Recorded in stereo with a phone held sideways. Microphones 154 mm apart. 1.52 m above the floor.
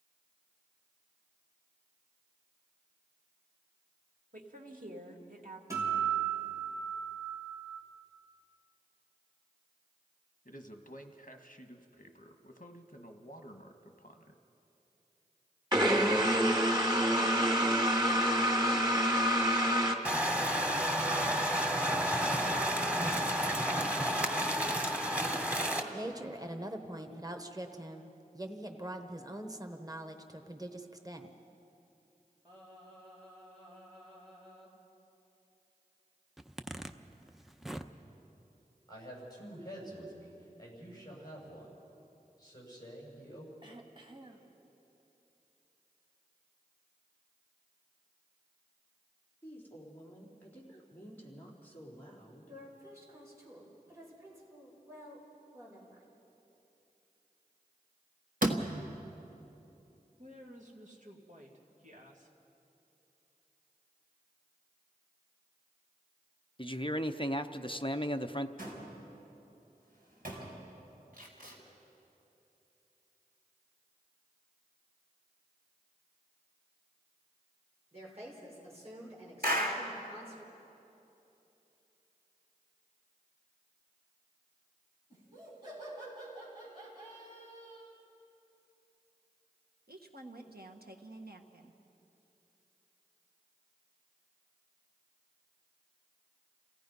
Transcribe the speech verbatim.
Wait for me here. It happens. It is a blank half sheet of paper without even a watermark upon it. Nature, at another point, had outstripped him, yet he had broadened his own sum of knowledge to a prodigious extent. I have two heads with me, and you shall have one. So saying, he opened. Please, old woman, I did not mean to knock so loud. You're a first class tool, but as a principal, well, well, never mind. Where is Mister White? He asked. Did you hear anything after the slamming of the front? Their faces assumed an expression of concert. Each one went down taking a napkin.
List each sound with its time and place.
4.3 s a woman speaking: 65° right (ahead or behind), 2.0 m
5.7 s a guitar: 20° right (ahead or behind), 4.5 m
10.4 s a man speaking: 60° left (ahead or behind), 1.4 m
15.7 s a blender: 30° right (ahead or behind), 1.8 m
20.1 s crushing: 10° right (ahead or behind), 1.5 m
25.9 s a woman speaking: 25° right (ahead or behind), 0.9 m
32.5 s singing: 30° right (ahead or behind), 3.5 m
36.4 s a zipper: centre (ahead or behind), 0.6 m
38.9 s a man speaking: 25° left (ahead or behind), 6.5 m
43.6 s throat clearing: 30° right (ahead or behind), 1.6 m
49.4 s a woman speaking: 15° left (ahead or behind), 4 m
52.5 s a woman speaking: 20° right (ahead or behind), 5.5 m
58.4 s a door slam: 65° right (ahead or behind), 1.5 m
60.2 s a woman speaking: 55° right (ahead or behind), 2.5 m
66.6 s a man speaking: 35° left (ahead or behind), 0.7 m
68.6 s a door slam: 65° right (ahead or behind), 5 m
71.1 s tape being pulled: 65° right (ahead or behind), 4 m
77.9 s a woman speaking: 45° right (ahead or behind), 6 m
79.4 s a clap: 75° right (ahead or behind), 2.5 m
85.1 s laughter: 30° right (ahead or behind), 9.5 m
89.9 s a woman speaking: 90° right, 1.5 m